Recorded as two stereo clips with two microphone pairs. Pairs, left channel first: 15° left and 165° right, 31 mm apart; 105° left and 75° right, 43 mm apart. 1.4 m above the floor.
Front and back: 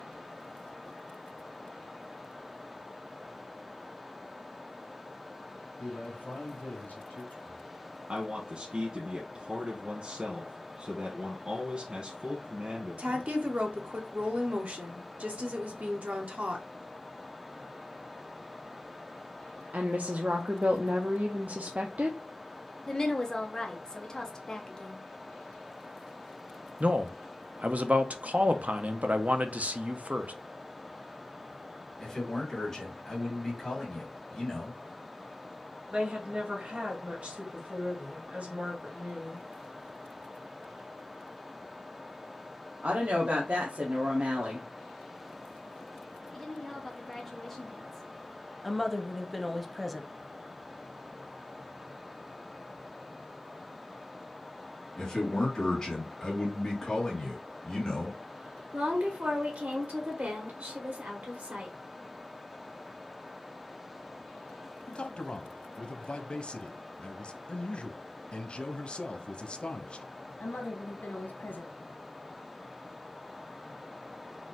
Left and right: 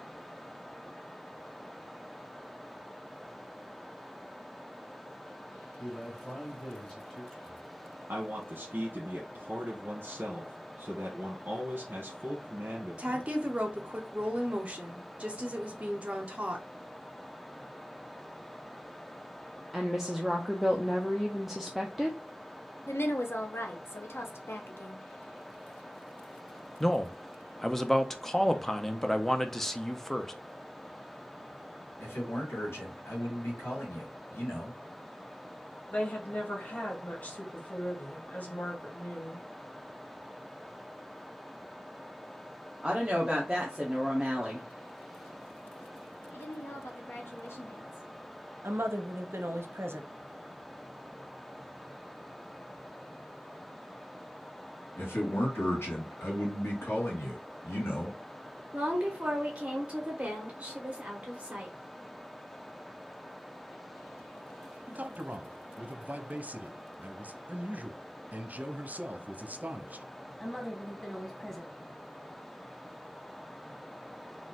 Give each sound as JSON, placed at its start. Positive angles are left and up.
{"t": 5.8, "sound": "a man speaking", "azimuth_deg": 40, "distance_m": 1.8}
{"t": 8.1, "sound": "a man speaking", "azimuth_deg": -100, "distance_m": 1.1}
{"t": 13.0, "sound": "a woman speaking", "azimuth_deg": -135, "distance_m": 0.8}
{"t": 19.7, "sound": "a woman speaking", "azimuth_deg": -165, "distance_m": 0.5}
{"t": 22.9, "sound": "a woman speaking", "azimuth_deg": 90, "distance_m": 0.9}
{"t": 26.8, "sound": "a man speaking", "azimuth_deg": -175, "distance_m": 0.5}
{"t": 32.0, "sound": "a man speaking", "azimuth_deg": 90, "distance_m": 2.0}
{"t": 35.9, "sound": "a woman speaking", "azimuth_deg": 155, "distance_m": 1.5}
{"t": 42.8, "sound": "a woman speaking", "azimuth_deg": -145, "distance_m": 0.8}
{"t": 46.3, "sound": "a woman speaking", "azimuth_deg": 110, "distance_m": 1.0}
{"t": 48.6, "sound": "a woman speaking", "azimuth_deg": -70, "distance_m": 0.6}
{"t": 55.0, "sound": "a man speaking", "azimuth_deg": 90, "distance_m": 2.5}
{"t": 58.7, "sound": "a woman speaking", "azimuth_deg": -135, "distance_m": 1.6}
{"t": 64.9, "sound": "a man speaking", "azimuth_deg": -30, "distance_m": 0.6}
{"t": 70.4, "sound": "a woman speaking", "azimuth_deg": 25, "distance_m": 1.1}